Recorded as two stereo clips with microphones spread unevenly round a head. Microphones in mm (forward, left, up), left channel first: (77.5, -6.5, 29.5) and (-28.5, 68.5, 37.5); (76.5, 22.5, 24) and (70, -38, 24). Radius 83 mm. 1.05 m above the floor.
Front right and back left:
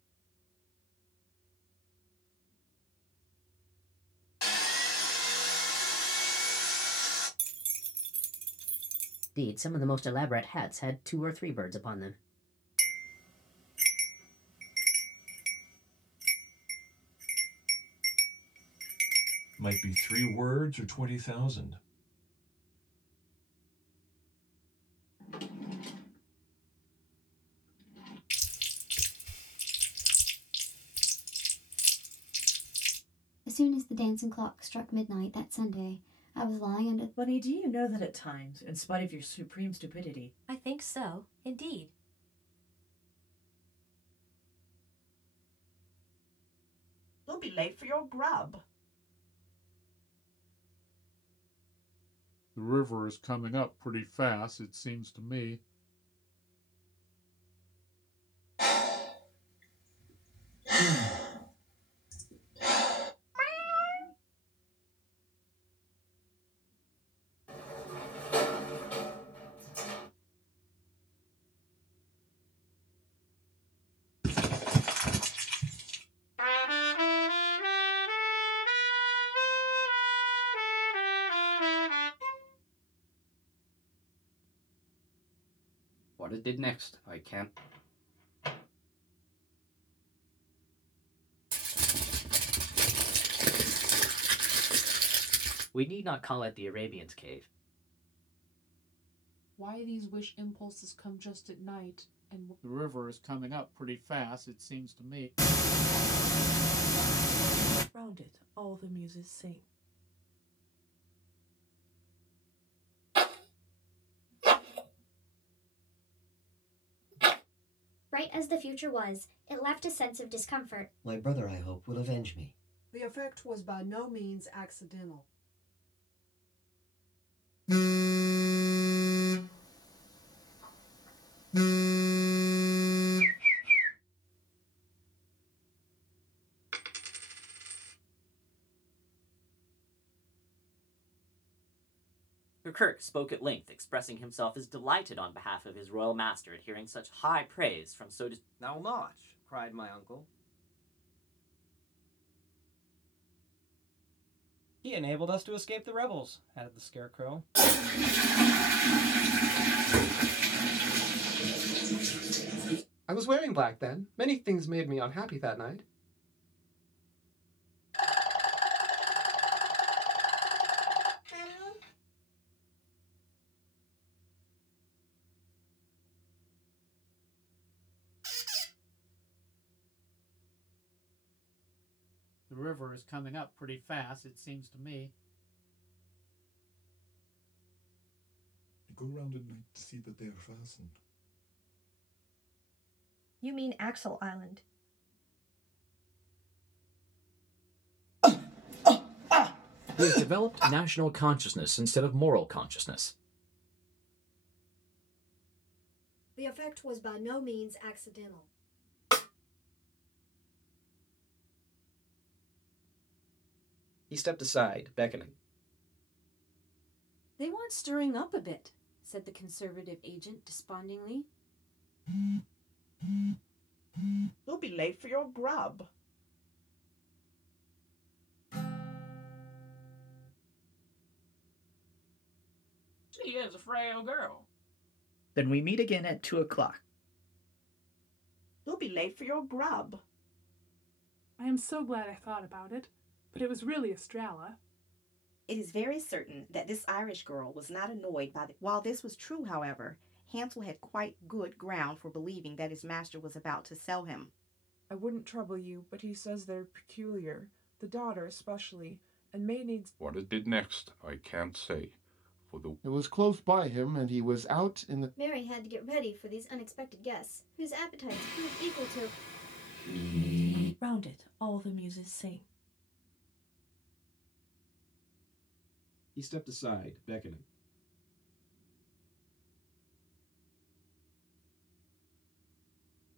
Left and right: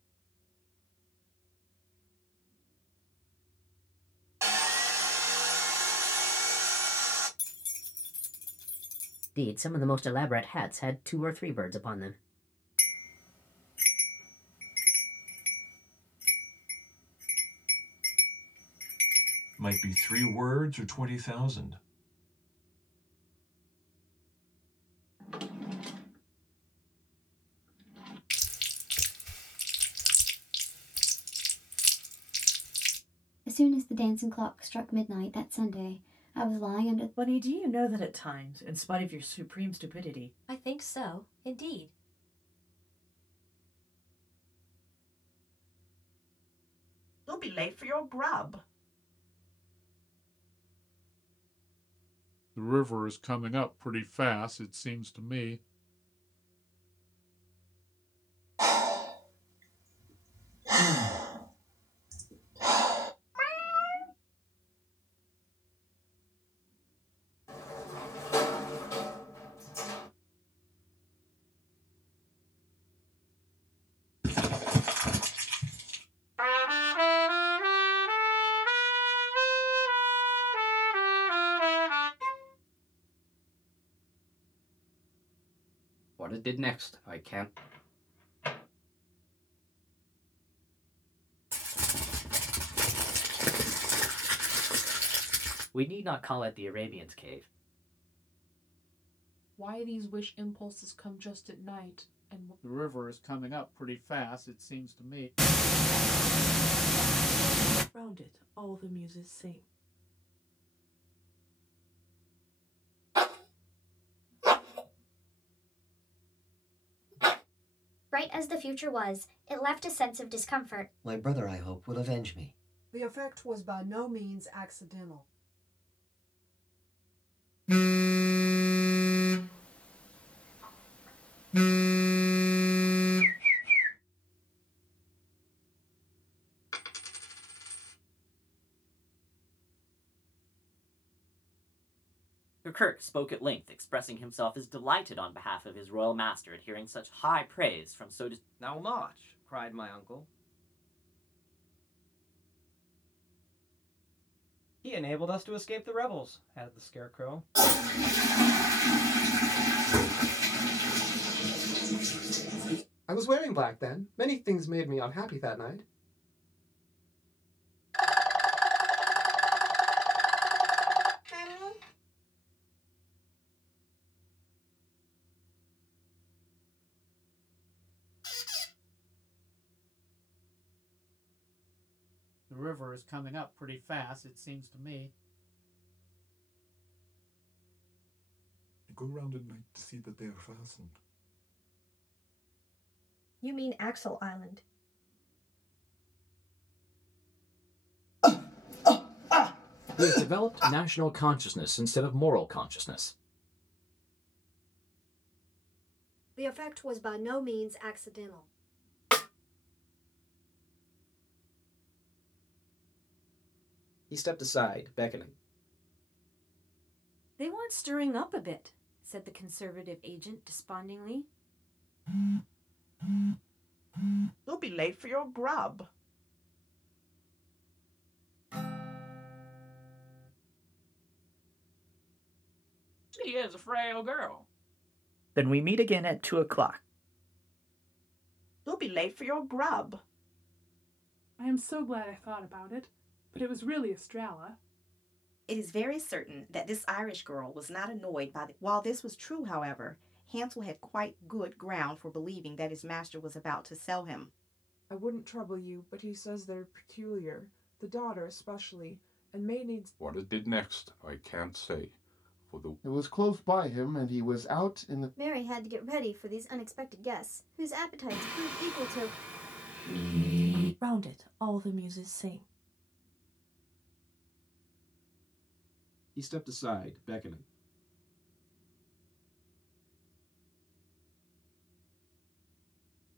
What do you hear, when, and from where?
4.4 s sawing: 60° right, 1.4 m
7.4 s keys jangling: 100° left, 0.7 m
9.4 s a man speaking: 25° left, 0.6 m
12.8 s a bell: 60° left, 0.9 m
19.6 s a man speaking: 10° right, 1.8 m
25.2 s a drawer: 15° right, 1.0 m
28.3 s chewing: straight ahead, 1.8 m
33.5 s a woman speaking: 15° left, 1.6 m
37.2 s a woman speaking: 30° right, 1.0 m
40.5 s a woman speaking: 70° left, 1.1 m
47.3 s a woman speaking: 5° right, 1.8 m
52.6 s a man speaking: 5° right, 0.6 m
58.6 s breathing: 70° right, 1.1 m
63.4 s a cat meowing: 60° left, 0.9 m
67.5 s a sliding door: 40° left, 1.2 m
74.2 s crumpling: 125° right, 1.0 m
76.4 s a trumpet: 45° right, 1.3 m
82.2 s a violin: 5° left, 1.0 m
86.2 s a man speaking: straight ahead, 1.0 m
87.6 s a microwave: 25° left, 1.3 m
91.5 s crumpling: 165° right, 0.6 m
95.7 s a man speaking: 105° right, 0.6 m
99.6 s a woman speaking: 25° left, 1.5 m
102.6 s a man speaking: 85° left, 0.9 m
105.4 s ticking: 5° left, 0.8 m
107.9 s a woman speaking: 165° left, 0.7 m
113.2 s a zipper: 155° right, 0.6 m
118.1 s a woman speaking: 5° left, 1.6 m
121.0 s a man speaking: 10° right, 1.6 m
122.9 s a woman speaking: 95° right, 0.8 m
127.7 s a phone buzzing: 15° left, 0.6 m
133.2 s a bird: 45° left, 1.2 m
136.7 s a dropped coin: 75° left, 1.5 m
142.7 s a man speaking: 30° left, 1.1 m
148.6 s a man speaking: 20° left, 1.0 m
154.8 s a man speaking: 145° left, 0.7 m
157.6 s a toilet flushing: 140° right, 0.7 m
163.1 s a man speaking: 60° left, 1.2 m
167.9 s a rattle: straight ahead, 1.7 m
171.2 s a child speaking: 5° left, 1.8 m
178.2 s a squeak: 80° left, 0.8 m
182.5 s a man speaking: 105° right, 0.8 m
188.9 s a man speaking: 40° right, 1.4 m
193.4 s a woman speaking: 60° left, 1.3 m
198.2 s a shout: 75° left, 1.0 m
200.0 s a man speaking: 80° left, 0.6 m
206.4 s a woman speaking: 20° right, 1.4 m
209.1 s a snare drum: 20° left, 1.5 m
214.1 s a man speaking: 60° left, 0.9 m
217.4 s a woman speaking: 60° right, 0.8 m
222.1 s a phone buzzing: 35° right, 1.4 m
224.5 s a woman speaking: 20° right, 0.8 m
228.5 s a guitar: 25° right, 1.5 m
233.1 s a woman speaking: 5° left, 1.1 m
235.4 s a man speaking: 35° right, 0.5 m
238.7 s a woman speaking: 10° right, 1.0 m
241.4 s a woman speaking: 145° right, 0.6 m
245.5 s a woman speaking: 10° right, 1.3 m
248.6 s a woman speaking: 20° left, 0.5 m
254.9 s a woman speaking: 70° left, 0.8 m
260.0 s a man speaking: 60° left, 0.8 m
262.8 s a man speaking: 100° left, 0.7 m
265.2 s a woman speaking: 65° right, 0.9 m
268.1 s singing: 30° right, 1.0 m
270.8 s a woman speaking: 85° right, 0.8 m
276.2 s a man speaking: straight ahead, 2.0 m